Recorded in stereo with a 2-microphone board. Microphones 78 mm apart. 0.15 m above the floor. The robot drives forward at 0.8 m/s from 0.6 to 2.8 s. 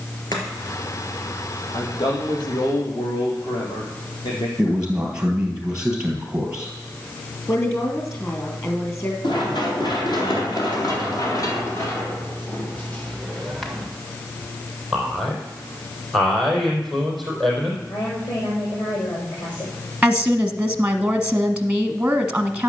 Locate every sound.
0.3 s chopping: 60° left (ahead or behind), 3.5 m
1.7 s a man speaking: 75° left (ahead or behind), 5 m; by 4.5 s 65° left (ahead or behind), 5 m
4.6 s a man speaking: 15° right (ahead or behind), 3.5 m
7.5 s a woman speaking: 35° left (ahead or behind), 3.5 m
9.2 s running footsteps: 65° left (ahead or behind), 5.5 m; by 13.9 s centre (ahead or behind), 4 m
14.9 s a man speaking: centre (ahead or behind), 4.5 m
17.9 s a woman speaking: 65° left (ahead or behind), 6.5 m
20.0 s a woman speaking: 15° right (ahead or behind), 1.1 m